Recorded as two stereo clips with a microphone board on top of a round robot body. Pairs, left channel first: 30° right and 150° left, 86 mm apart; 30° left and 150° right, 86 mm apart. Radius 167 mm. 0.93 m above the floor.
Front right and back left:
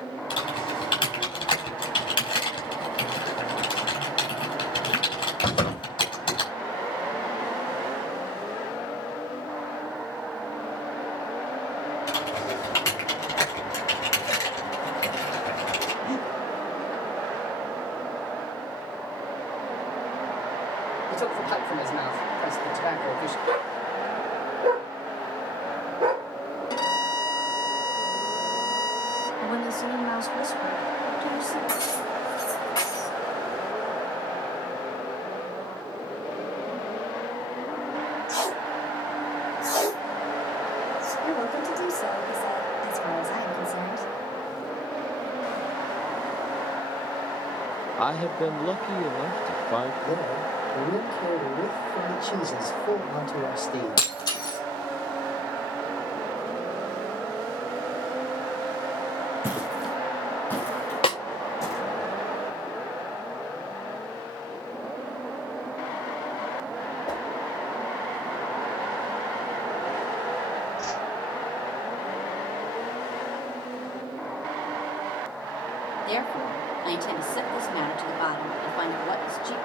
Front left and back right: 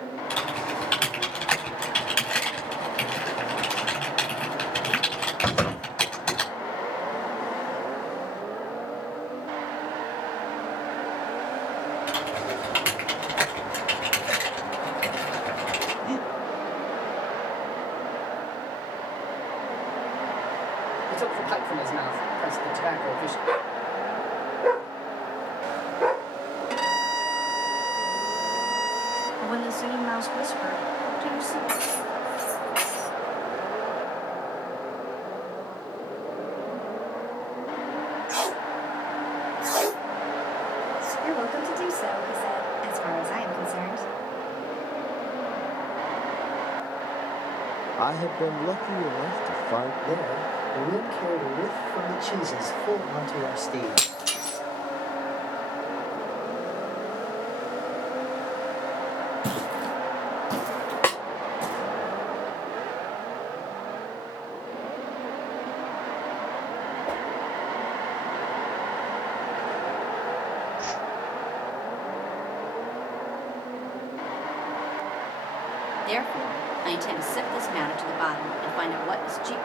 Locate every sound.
0.3 s typing on a keyboard: 55° right, 5 m
5.4 s a door slam: 50° right, 3.5 m
12.1 s typing on a keyboard: 80° right, 5.5 m
16.0 s breathing: 65° right, 6 m
21.1 s a man speaking: 85° right, 4.5 m
23.5 s a dog barking: 125° left, 0.9 m
26.7 s a violin: 65° right, 1.2 m
29.4 s a woman speaking: 65° right, 8.5 m
31.7 s keys jangling: 70° right, 7 m
38.3 s tape being pulled: 75° right, 5 m
41.2 s a woman speaking: 70° right, 2.5 m
48.0 s a man speaking: 40° left, 0.7 m
50.0 s a man speaking: 65° right, 3 m
54.0 s breaking glass: 70° right, 3.5 m
59.4 s footsteps: 145° right, 1.5 m; by 61.8 s 80° right, 3 m
61.0 s a snare drum: 35° right, 0.5 m
67.1 s a whoosh: 75° right, 2 m
70.8 s a whoosh: 80° right, 4 m
76.1 s a woman speaking: 60° right, 3 m